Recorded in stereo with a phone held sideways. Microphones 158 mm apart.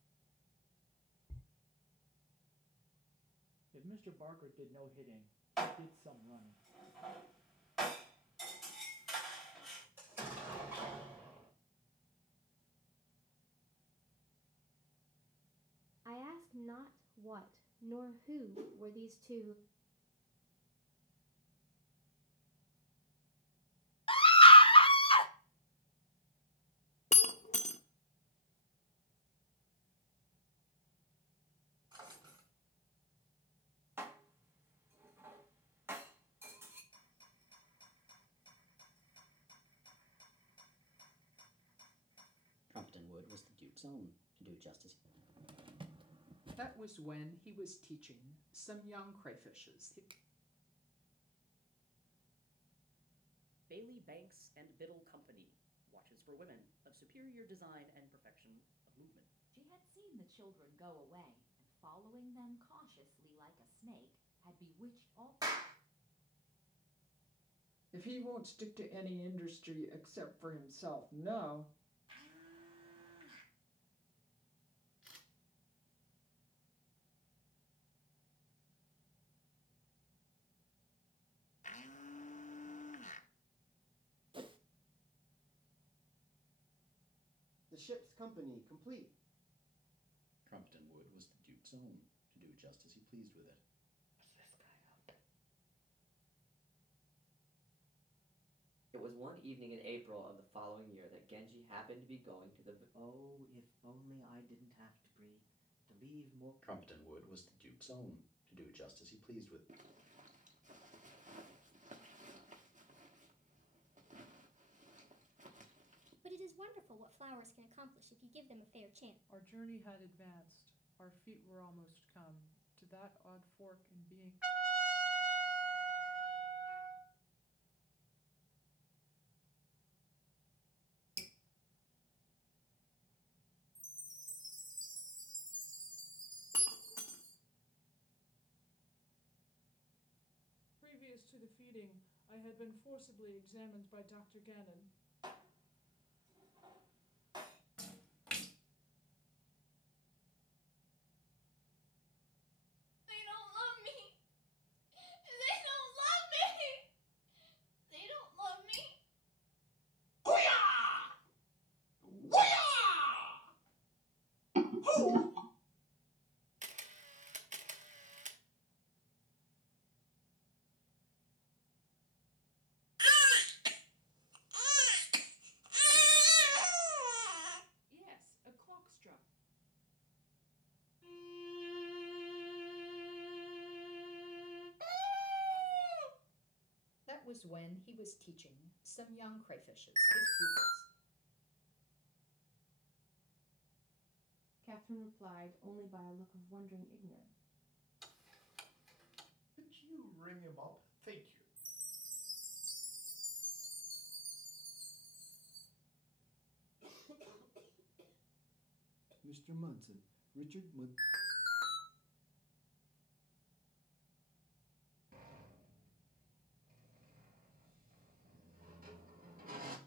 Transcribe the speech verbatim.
If Mister Barker did no hitting, he did some running. I ask not what, nor who were these two. Trumpeton Wood was the Duke's own, to do it justice. That was when he was teaching some young crayfishes. He... Bailey, Banks, and Biddle Company watches for women of superior design and perfection of movement. She had seen the children go away, and following them cautiously like a snake, had bewitched all... If he won't stick to any industry except for himself, no. The ship's company complete. Trumpeton Wood was the Duke's own, to do just as he pleased with it. What's this guy up? It was one evening in April of the following year that Genji happened to be going to the... Oh, if only I didn't have to breathe, to leave more... Trumpeton Wood was the Duke's own, to do just as he pleased with it. But it is wonderful what flowers can accomplish if you give them a fair chance. Our journey had advanced. Our feet were almost come to that odd fork in being. Previous to the feeding, I had been forcibly examined by Doctor Gannon. That was when he was teaching some young crayfishes, his pupils. Catherine replied only by a look of wondering ignorance. Did you ring him up? Thank you. Mister Munson, Richard Munson.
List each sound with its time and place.
1.3 s a thud: 35° left (ahead or behind), 0.9 m
3.7 s a man speaking: 45° right (ahead or behind), 0.9 m
5.6 s dishes clattering: centre (ahead or behind), 3.5 m
10.0 s an explosion: 15° right (ahead or behind), 3 m
16.1 s a woman speaking: 20° right (ahead or behind), 0.7 m
18.5 s a whoosh: 45° right (ahead or behind), 1.4 m
24.1 s a scream: 35° left (ahead or behind), 0.6 m
27.1 s breaking glass: 50° left (ahead or behind), 0.6 m
31.9 s a drawer: 30° right (ahead or behind), 2.5 m
34.0 s dishes clattering: 15° right (ahead or behind), 1.3 m
36.9 s a rattle: 30° left (ahead or behind), 3.5 m
42.7 s a man speaking: 40° right (ahead or behind), 1.2 m
45.0 s a cupboard door: 35° right (ahead or behind), 0.7 m
46.6 s a woman speaking: 5° right (ahead or behind), 1.0 m
50.1 s a finger snap: 35° right (ahead or behind), 0.6 m
53.7 s a woman speaking: 90° right, 1.0 m
59.5 s a woman speaking: 25° right (ahead or behind), 1.2 m
65.4 s a clap: 25° right (ahead or behind), 1.7 m
67.9 s a woman speaking: 15° right (ahead or behind), 1.1 m
72.1 s a blender: 35° right (ahead or behind), 1.9 m
75.0 s a camera shutter: 5° right (ahead or behind), 2.5 m
81.6 s a blender: 55° left (ahead or behind), 0.5 m
84.3 s a whoosh: 35° right (ahead or behind), 0.6 m
87.7 s a man speaking: 35° right (ahead or behind), 1.6 m
90.5 s a man speaking: 70° right (ahead or behind), 1.5 m
94.2 s whispering: 50° right (ahead or behind), 1.6 m
98.9 s a man speaking: 40° right (ahead or behind), 2 m
102.9 s a man speaking: 65° right (ahead or behind), 1.4 m
106.6 s a man speaking: 10° left (ahead or behind), 3 m
109.7 s a zipper: 55° right (ahead or behind), 1.3 m
116.2 s a woman speaking: 45° right (ahead or behind), 1.0 m
119.3 s a woman speaking: 10° left (ahead or behind), 1.2 m
124.4 s a trumpet: 10° right (ahead or behind), 3.5 m
131.2 s dripping: 45° right (ahead or behind), 0.9 m
133.8 s a chime: 60° right (ahead or behind), 1.1 m
136.5 s breaking glass: 15° right (ahead or behind), 1.3 m
140.8 s a woman speaking: 35° left (ahead or behind), 1.2 m
145.2 s dishes clattering: 30° right (ahead or behind), 1.5 m
147.8 s a splash: 5° left (ahead or behind), 1.2 m
153.1 s crying: 50° right (ahead or behind), 2.5 m
158.7 s dripping: 15° right (ahead or behind), 3.5 m
160.2 s a shout: 25° left (ahead or behind), 3 m
164.6 s a rattle: 50° right (ahead or behind), 1.2 m
166.6 s a camera shutter: 55° right (ahead or behind), 0.8 m
173.0 s a baby crying: 30° right (ahead or behind), 0.8 m
177.9 s a woman speaking: 65° right (ahead or behind), 1.6 m
181.0 s a violin: 10° right (ahead or behind), 3 m
184.8 s a scream: 80° right, 1.7 m
187.1 s a woman speaking: 45° left (ahead or behind), 1.0 m
190.0 s an alarm: 55° right (ahead or behind), 1.8 m
194.6 s a woman speaking: 20° right (ahead or behind), 1.2 m
198.0 s ticking: centre (ahead or behind), 1.1 m
199.6 s a man speaking: 50° right (ahead or behind), 3 m
201.6 s a chime: 60° right (ahead or behind), 2 m
206.8 s a cough: 75° right (ahead or behind), 2.5 m
209.2 s a man speaking: 40° right (ahead or behind), 1.2 m
211.0 s an alarm: centre (ahead or behind), 2.5 m
215.1 s a sliding door: 70° right (ahead or behind), 1.6 m